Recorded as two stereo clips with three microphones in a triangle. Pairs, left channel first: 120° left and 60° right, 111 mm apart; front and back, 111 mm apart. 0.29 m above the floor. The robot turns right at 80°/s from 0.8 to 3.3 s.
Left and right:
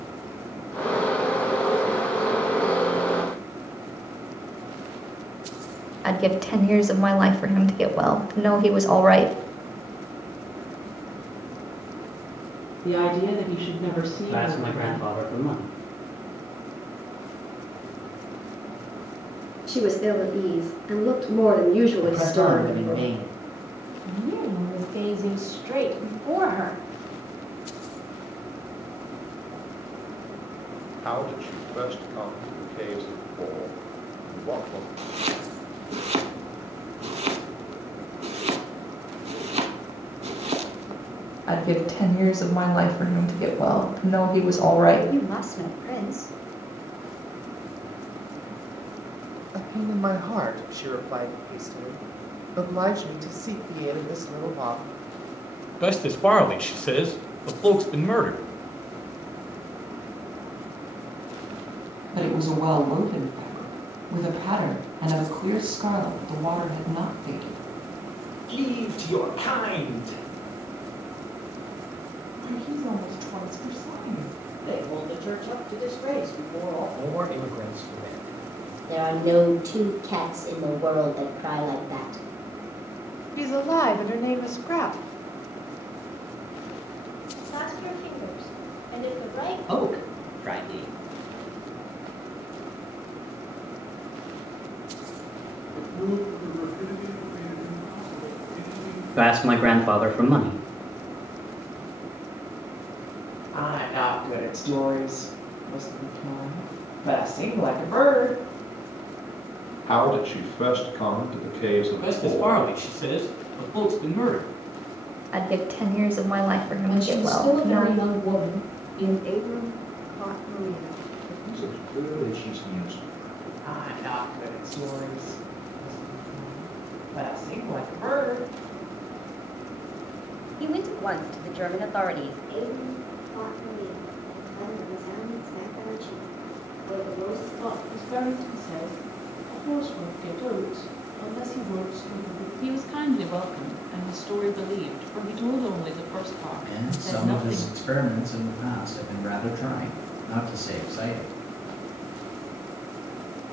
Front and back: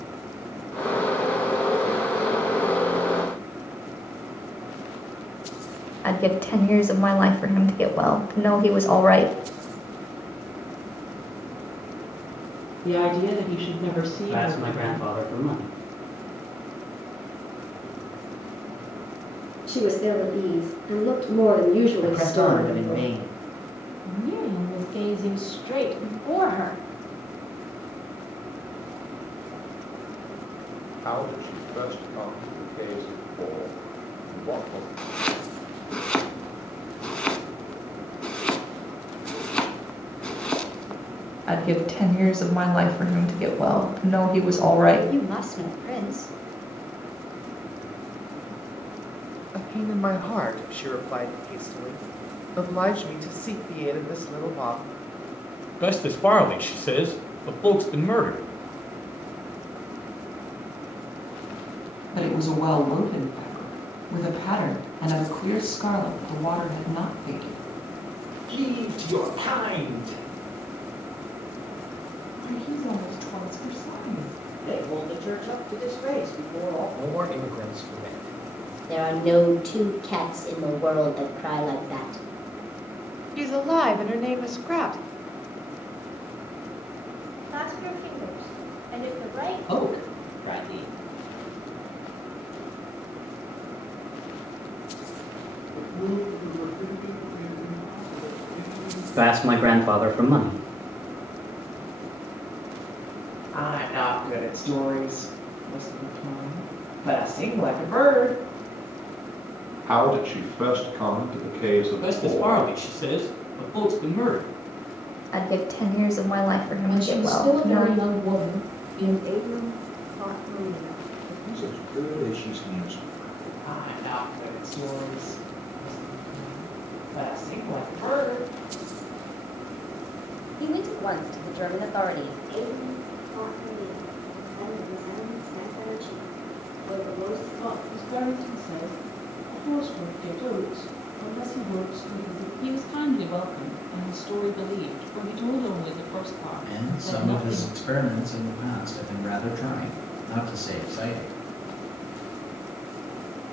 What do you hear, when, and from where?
6.0 s a woman speaking: 25° left, 0.9 m
12.8 s a woman speaking: 60° left, 4 m
14.3 s a man speaking: 65° left, 3 m
19.7 s a woman speaking: 30° left, 4.5 m
22.0 s a man speaking: 25° right, 2.5 m
24.1 s a woman speaking: straight ahead, 2 m
31.0 s a man speaking: 35° left, 1.2 m
35.0 s chopping: 80° right, 0.7 m
41.5 s a woman speaking: 80° left, 1.5 m
45.1 s a woman speaking: 80° left, 1.3 m
49.5 s a man speaking: 65° right, 1.0 m
55.8 s a man speaking: 50° left, 0.9 m
62.1 s a woman speaking: 25° right, 2.5 m
68.5 s a man speaking: 145° left, 2.5 m
72.4 s a woman speaking: 20° right, 2 m
74.6 s a man speaking: 70° left, 4 m
77.0 s a man speaking: 110° right, 1.1 m
78.9 s a woman speaking: 85° right, 1.2 m
83.4 s a woman speaking: 90° left, 1.0 m
87.5 s a woman speaking: 115° left, 1.9 m
89.7 s a man speaking: 30° left, 1.8 m
95.8 s a man speaking: 25° left, 4.5 m
99.2 s a man speaking: 135° right, 0.9 m
103.5 s a woman speaking: 70° left, 3 m
109.9 s a man speaking: 105° left, 2.5 m
112.0 s a man speaking: 55° left, 3 m
115.3 s a woman speaking: straight ahead, 1.6 m
116.9 s a woman speaking: 145° left, 2.5 m
119.2 s a woman speaking: straight behind, 1.1 m
121.5 s a man speaking: 75° left, 3.5 m
123.6 s a woman speaking: 20° left, 1.8 m
130.6 s a woman speaking: 40° left, 1.4 m
132.5 s a woman speaking: 150° left, 2.5 m
137.6 s a woman speaking: 40° left, 3 m
142.6 s a woman speaking: 25° left, 2 m
146.7 s a man speaking: 60° left, 4.5 m